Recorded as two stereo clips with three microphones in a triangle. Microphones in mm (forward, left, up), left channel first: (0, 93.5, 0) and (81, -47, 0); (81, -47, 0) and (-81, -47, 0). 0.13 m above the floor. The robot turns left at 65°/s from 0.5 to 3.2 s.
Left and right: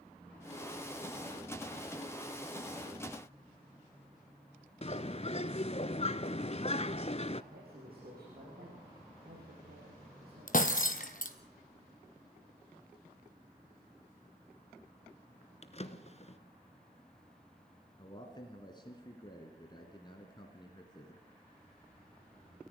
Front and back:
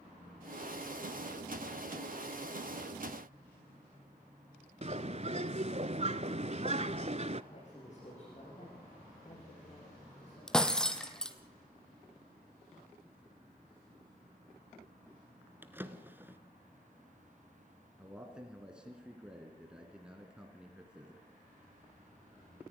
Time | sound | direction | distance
4.8 | a bird | 150° left | 0.5 m
7.5 | a woman speaking | 40° right | 7 m
10.5 | breaking glass | 85° left | 1.2 m
15.6 | a drawer | 110° left | 1.1 m
18.0 | a man speaking | 100° left | 1.8 m